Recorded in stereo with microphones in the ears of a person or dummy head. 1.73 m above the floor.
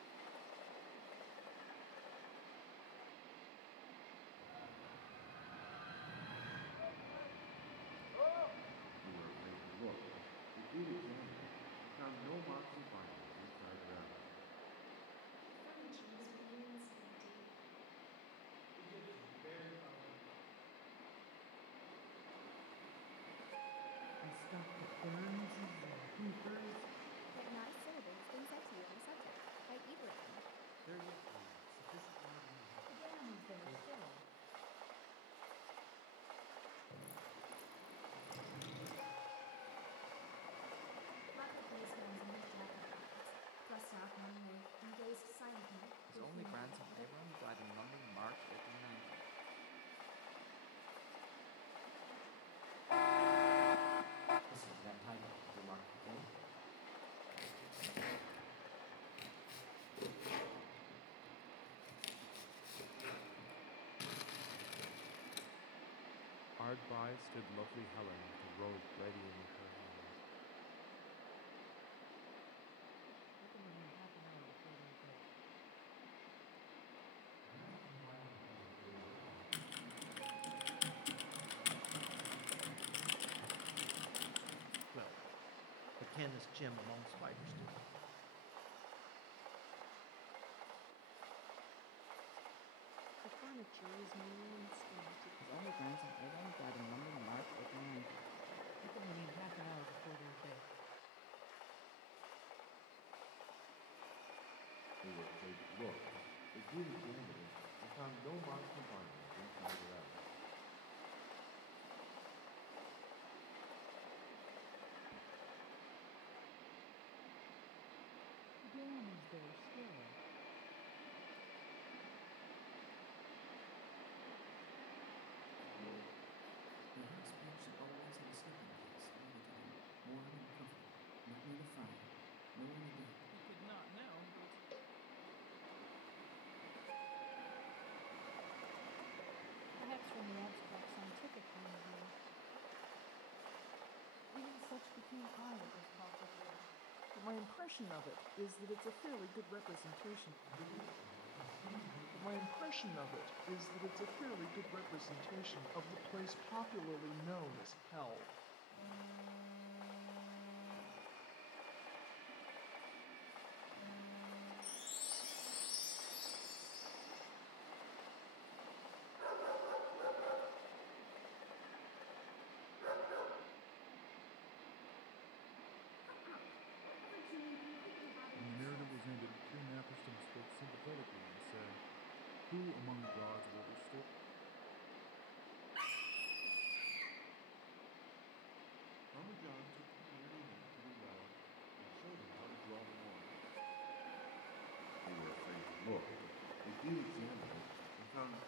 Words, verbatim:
Look, we did examine it. We found no marks and findings inside the house. From James Beans and Dave. We did it very well. I stopped the burns and the hoopers. But not a syllable has been said to you on the subject by either of them. There is sufficient evidence. The dam is there still. His only grandson, Abram, died in London, March eighteen ninety. Listen to that title, remarked the king. Hard by stood lovely Helen, the robe ready in her hand. Can this gem among spiders do? The furniture is new and scanty. His only grandson, Abram, died in London, March eighteen ninety. People need half an hour before they're bed. We were afraid to look. We did examine it and found no marks or findings inside the house. The dam is there still. The husband should always have a sleeping place all the time, warm and comfortable, not near the fire, no in the bed. You could not now, but... Perhaps from the abstract scientific point of view, even such became idle as possible. But my impression of it is that it's a fairly good representation. But my impression of it is that it's a fairly good representation of the place popularly known as Hell. Sympathetically and said, who among the gods will restore? Farmer John took the marionette to the well and showed him how to draw the water. They were afraid to look. They did examine it and found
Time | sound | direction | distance
4.4 | a scream | 70° right (ahead or behind) | 9 m
6.7 | a shout | 70° left (ahead or behind) | 0.9 m
9.0 | a man speaking | 70° right (ahead or behind) | 2.5 m
15.5 | a woman speaking | 80° right | 8.5 m
18.8 | a man speaking | 10° right (ahead or behind) | 6.5 m
24.2 | a woman speaking | 75° right (ahead or behind) | 1.9 m
27.4 | a woman speaking | 45° left (ahead or behind) | 0.7 m
30.9 | a man speaking | 50° right (ahead or behind) | 1.7 m
32.9 | a woman speaking | 5° left (ahead or behind) | 2.5 m
36.9 | dripping | 45° left (ahead or behind) | 5 m
41.3 | a woman speaking | 60° left (ahead or behind) | 1.8 m
46.1 | a man speaking | 60° right (ahead or behind) | 1.1 m
52.9 | a buzzer | 50° left (ahead or behind) | 0.6 m
54.5 | a man speaking | 15° right (ahead or behind) | 3 m
57.3 | chopping | 45° left (ahead or behind) | 2 m
64.0 | crumpling | 55° left (ahead or behind) | 1.2 m
66.5 | a man speaking | 50° left (ahead or behind) | 0.7 m
73.4 | a man speaking | 45° left (ahead or behind) | 0.7 m
77.4 | a man speaking | 65° right (ahead or behind) | 7.5 m
79.5 | typing on a keyboard | 60° left (ahead or behind) | 0.7 m
84.9 | a man speaking | 60° right (ahead or behind) | 1.2 m
87.1 | a drawer | 45° left (ahead or behind) | 5.5 m
93.2 | a woman speaking | 15° right (ahead or behind) | 0.6 m
95.4 | a man speaking | 40° left (ahead or behind) | 0.6 m
98.8 | a man speaking | 30° left (ahead or behind) | 1.2 m
105.0 | a man speaking | 15° left (ahead or behind) | 2.0 m
109.5 | a crack | 20° right (ahead or behind) | 1.5 m
115.1 | a squeak | 35° right (ahead or behind) | 1.2 m
118.6 | a woman speaking | 35° right (ahead or behind) | 0.8 m
125.6 | a toilet flushing | 10° left (ahead or behind) | 5.5 m
127.0 | a man speaking | 65° right (ahead or behind) | 2.5 m
133.3 | a woman speaking | 60° right (ahead or behind) | 1.2 m
134.7 | a cowbell | 25° left (ahead or behind) | 0.9 m
139.8 | a woman speaking | 30° right (ahead or behind) | 0.8 m
144.3 | a woman speaking | 25° left (ahead or behind) | 2.5 m
147.2 | a woman speaking | 15° left (ahead or behind) | 0.7 m
150.4 | a man speaking | 55° right (ahead or behind) | 10 m
152.1 | a woman speaking | 5° left (ahead or behind) | 1.1 m
158.7 | an alarm | 60° left (ahead or behind) | 4.5 m
164.6 | a chime | 25° left (ahead or behind) | 0.7 m
169.2 | a dog barking | 50° right (ahead or behind) | 7 m
176.0 | a woman speaking | 65° left (ahead or behind) | 1.9 m
178.3 | a man speaking | 50° right (ahead or behind) | 0.7 m
183.0 | a piano | 10° left (ahead or behind) | 4 m
185.8 | a scream | 20° right (ahead or behind) | 4 m
189.1 | a man speaking | 30° right (ahead or behind) | 2 m
195.1 | a man speaking | 50° left (ahead or behind) | 2 m